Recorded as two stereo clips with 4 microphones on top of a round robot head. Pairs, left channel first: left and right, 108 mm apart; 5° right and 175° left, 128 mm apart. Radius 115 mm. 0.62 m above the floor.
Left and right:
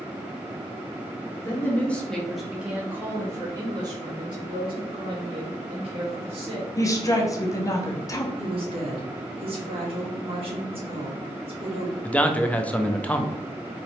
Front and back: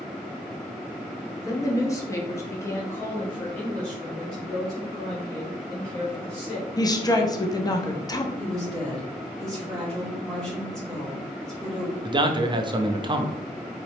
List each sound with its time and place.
1.4 s a woman speaking: 40° left, 1.4 m; by 6.7 s 100° right, 3 m
6.8 s a woman speaking: 45° left, 0.8 m
8.4 s a woman speaking: 90° right, 1.9 m
12.0 s a man speaking: 160° left, 0.7 m